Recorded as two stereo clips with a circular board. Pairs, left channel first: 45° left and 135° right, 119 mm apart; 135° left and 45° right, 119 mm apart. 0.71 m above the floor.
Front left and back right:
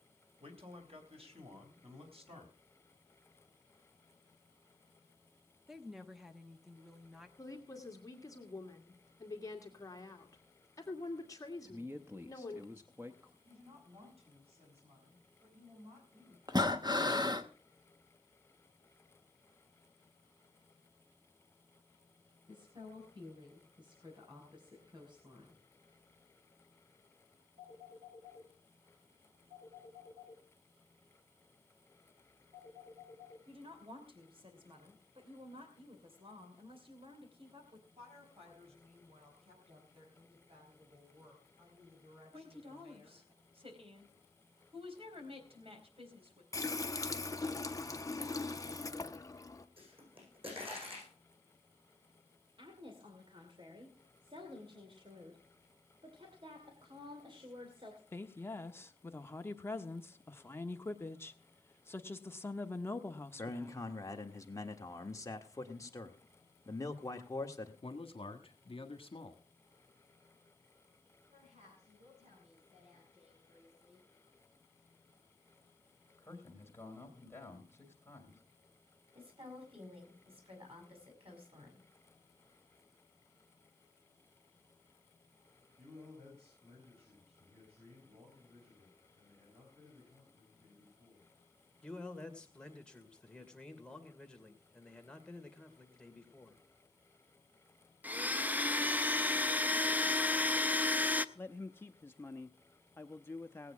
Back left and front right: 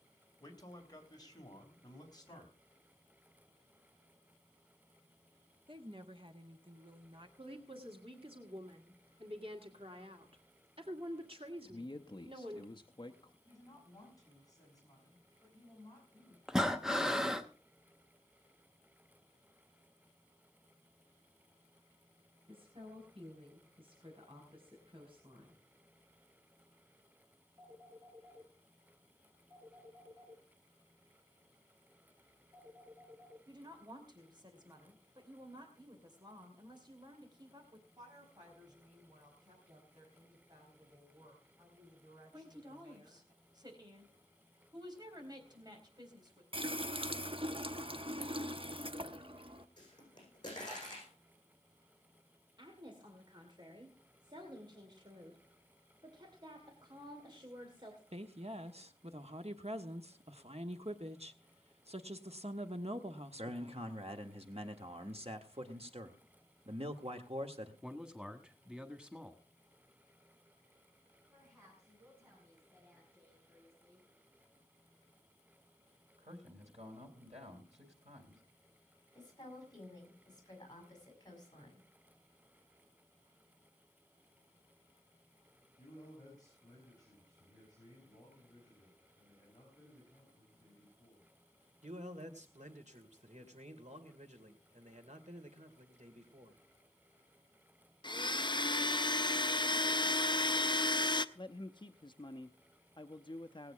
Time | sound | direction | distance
0.4 | a man speaking | 170° right | 2.5 m
5.7 | a woman speaking | 50° right | 1.3 m
7.4 | a woman speaking | 10° right | 2.5 m
11.7 | a man speaking | 165° left | 0.8 m
13.4 | a woman speaking | 165° right | 6.5 m
16.5 | breathing | 130° right | 1.0 m
22.5 | a woman speaking | 85° right | 5 m
27.6 | a phone ringing | 115° right | 7 m
33.5 | a woman speaking | 95° right | 2.5 m
38.0 | a woman speaking | 100° right | 5 m
42.3 | a woman speaking | 100° right | 4 m
46.5 | a running tap | 10° right | 0.7 m
49.8 | a pop | 175° right | 8 m
52.6 | a woman speaking | 95° right | 2 m
58.1 | a woman speaking | 20° right | 1.2 m
63.4 | a man speaking | 15° right | 1.6 m
67.8 | a man speaking | 35° left | 1.6 m
71.3 | a woman speaking | 120° right | 6.5 m
76.2 | a man speaking | 25° right | 3 m
79.2 | a woman speaking | 170° right | 6.5 m
85.8 | a man speaking | 170° right | 4.5 m
91.8 | a man speaking | 35° right | 2 m
98.0 | a blender | 155° left | 0.5 m
101.3 | a man speaking | 110° left | 0.6 m